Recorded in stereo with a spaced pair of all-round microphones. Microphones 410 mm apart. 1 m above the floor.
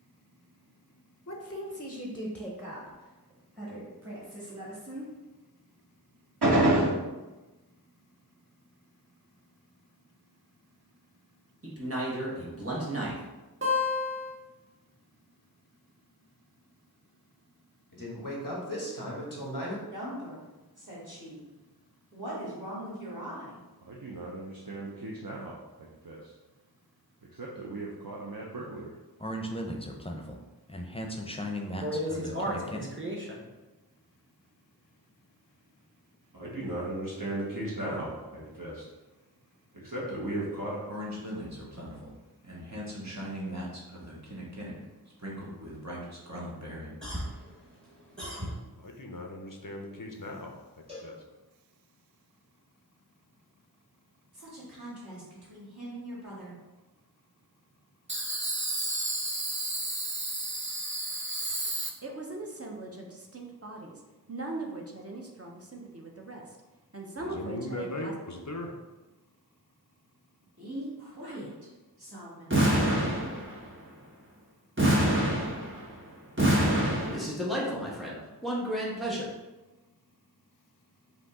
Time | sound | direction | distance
1.3 | a woman speaking | 45° left (ahead or behind) | 0.7 m
6.4 | a gunshot | 75° right (ahead or behind) | 2.5 m
11.6 | a man speaking | 35° right (ahead or behind) | 1.2 m
13.6 | a guitar | 30° right (ahead or behind) | 1.5 m
17.9 | a man speaking | 55° left (ahead or behind) | 1.5 m
19.9 | a woman speaking | 50° right (ahead or behind) | 1.6 m
23.8 | a man speaking | 60° right (ahead or behind) | 0.6 m
29.2 | a man speaking | 15° left (ahead or behind) | 0.5 m
31.8 | a man speaking | 30° right (ahead or behind) | 0.9 m
36.3 | a man speaking | 55° right (ahead or behind) | 1.4 m
40.9 | a man speaking | 45° right (ahead or behind) | 1.1 m
47.0 | a cough | 30° right (ahead or behind) | 0.9 m
48.8 | a man speaking | 55° left (ahead or behind) | 0.6 m
50.9 | a cowbell | 15° right (ahead or behind) | 1.5 m
54.3 | a woman speaking | 75° right (ahead or behind) | 2 m
58.1 | laughter | 30° right (ahead or behind) | 0.6 m
62.0 | a woman speaking | 40° right (ahead or behind) | 0.6 m
67.2 | a man speaking | 45° left (ahead or behind) | 0.5 m
70.6 | a woman speaking | 70° right (ahead or behind) | 2.0 m
72.5 | an explosion | 30° right (ahead or behind) | 1.0 m
77.0 | a man speaking | centre (ahead or behind) | 1.1 m